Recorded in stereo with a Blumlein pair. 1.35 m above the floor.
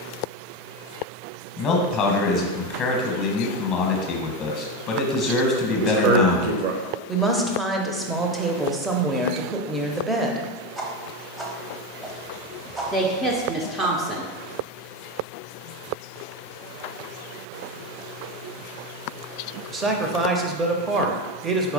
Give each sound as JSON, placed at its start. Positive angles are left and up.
{"t": 1.6, "sound": "a man speaking", "azimuth_deg": 25, "distance_m": 1.0}
{"t": 5.7, "sound": "a man speaking", "azimuth_deg": -40, "distance_m": 0.8}
{"t": 7.1, "sound": "a woman speaking", "azimuth_deg": -5, "distance_m": 0.7}
{"t": 10.8, "sound": "a whoosh", "azimuth_deg": -15, "distance_m": 0.8}
{"t": 12.9, "sound": "a woman speaking", "azimuth_deg": -15, "distance_m": 0.6}
{"t": 19.7, "sound": "a man speaking", "azimuth_deg": -15, "distance_m": 0.7}